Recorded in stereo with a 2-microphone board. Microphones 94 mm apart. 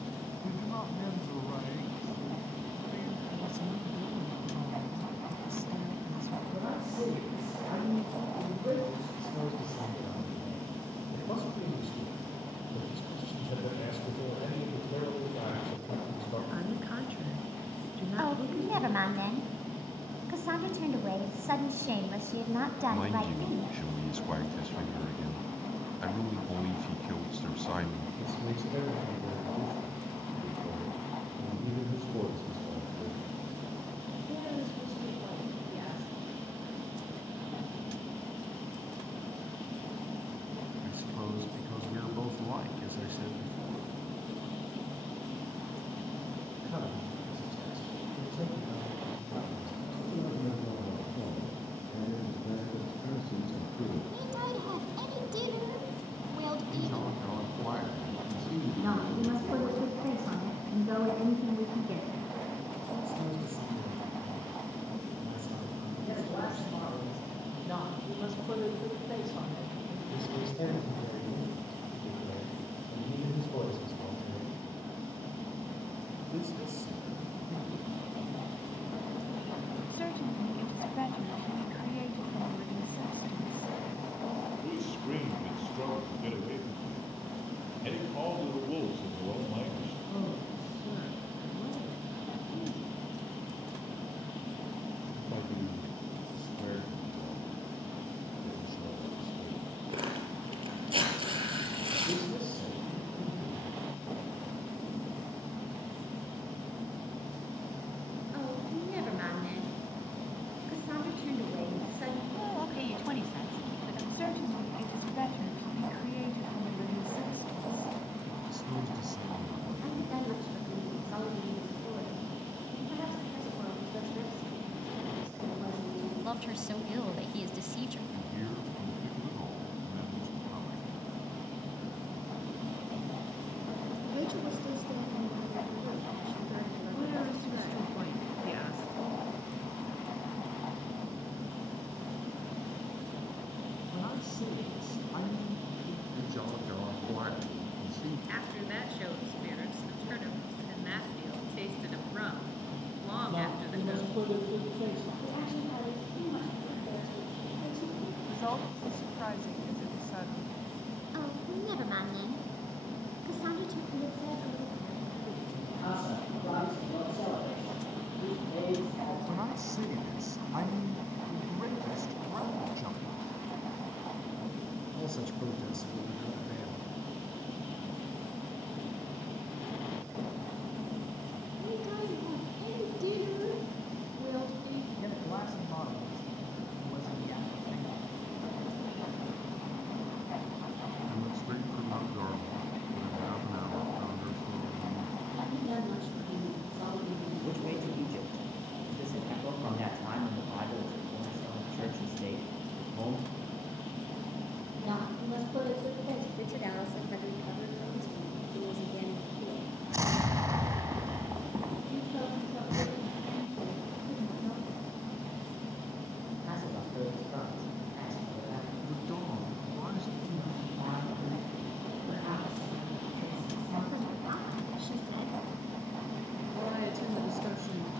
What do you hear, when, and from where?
0.4 s a man speaking: 30° left (ahead or behind), 1.4 m
3.3 s a woman speaking: 30° right (ahead or behind), 1.4 m
6.5 s a man speaking: 35° right (ahead or behind), 6 m
9.2 s a man speaking: 10° left (ahead or behind), 8 m
11.1 s a man speaking: 80° left, 8 m
16.5 s a woman speaking: 15° right (ahead or behind), 3 m
18.2 s a woman speaking: 30° right (ahead or behind), 1.6 m
22.9 s a man speaking: 10° left (ahead or behind), 1.2 m
28.2 s a man speaking: 40° right (ahead or behind), 6.5 m
34.3 s a woman speaking: 35° right (ahead or behind), 8.5 m
40.8 s a man speaking: 20° right (ahead or behind), 1.8 m
46.5 s a man speaking: 15° right (ahead or behind), 9.5 m
49.8 s a man speaking: 50° left (ahead or behind), 4 m
54.1 s a woman speaking: 45° right (ahead or behind), 2.0 m
56.7 s a man speaking: 5° left (ahead or behind), 8.5 m
58.7 s a woman speaking: 25° right (ahead or behind), 2.5 m
63.0 s a man speaking: 80° right, 5.5 m
66.0 s a man speaking: 30° left (ahead or behind), 9 m
67.5 s a woman speaking: 5° left (ahead or behind), 7 m
70.1 s a man speaking: 60° left (ahead or behind), 8.5 m
76.3 s a man speaking: 30° right (ahead or behind), 3.5 m
79.9 s a woman speaking: 20° left (ahead or behind), 1.5 m
84.6 s a man speaking: 5° left (ahead or behind), 6.5 m
90.1 s a woman speaking: 35° left (ahead or behind), 2.5 m
95.2 s a man speaking: 50° left (ahead or behind), 4 m
99.9 s tearing paper: 70° right (ahead or behind), 4.5 m
102.1 s a man speaking: 15° left (ahead or behind), 7 m
108.3 s a woman speaking: 15° right (ahead or behind), 4.5 m
112.4 s a woman speaking: 15° left (ahead or behind), 1.2 m
114.1 s a woman speaking: 20° left (ahead or behind), 1.7 m
118.5 s a man speaking: 50° right (ahead or behind), 2.0 m
119.8 s a woman speaking: 15° right (ahead or behind), 10 m
126.2 s a woman speaking: 10° right (ahead or behind), 1.2 m
128.1 s a man speaking: 30° right (ahead or behind), 1.9 m
134.1 s a woman speaking: 55° right (ahead or behind), 2.5 m
137.0 s a woman speaking: 25° left (ahead or behind), 2.5 m
143.9 s a man speaking: 50° left (ahead or behind), 1.8 m
146.2 s a man speaking: 45° right (ahead or behind), 3 m
148.3 s a woman speaking: 15° right (ahead or behind), 3.5 m
153.2 s a woman speaking: 70° right (ahead or behind), 6 m
155.2 s a woman speaking: 55° left (ahead or behind), 9 m
158.2 s a woman speaking: 15° left (ahead or behind), 1.6 m
161.1 s a woman speaking: 50° right (ahead or behind), 2.5 m
163.9 s a woman speaking: 25° left (ahead or behind), 3.5 m
165.5 s a man speaking: 70° left (ahead or behind), 9 m
169.3 s a man speaking: 35° right (ahead or behind), 1.3 m
174.9 s a man speaking: 10° left (ahead or behind), 3.5 m
181.6 s a woman speaking: 40° right (ahead or behind), 2.5 m
185.0 s a man speaking: 40° left (ahead or behind), 1.7 m
191.1 s a man speaking: 45° right (ahead or behind), 1.8 m
195.3 s a woman speaking: 80° right, 9 m
197.4 s a man speaking: 25° right (ahead or behind), 6 m
204.7 s a woman speaking: 65° right (ahead or behind), 8 m
206.4 s a woman speaking: 35° left (ahead or behind), 4 m
209.9 s an explosion: 35° right (ahead or behind), 1.7 m
211.9 s a woman speaking: centre (ahead or behind), 5.5 m
216.4 s a man speaking: 30° right (ahead or behind), 9.5 m
218.8 s a man speaking: centre (ahead or behind), 2.5 m
220.2 s a woman speaking: 80° right, 7.5 m
223.9 s a woman speaking: 65° right (ahead or behind), 3.5 m
226.5 s a woman speaking: 35° right (ahead or behind), 3.5 m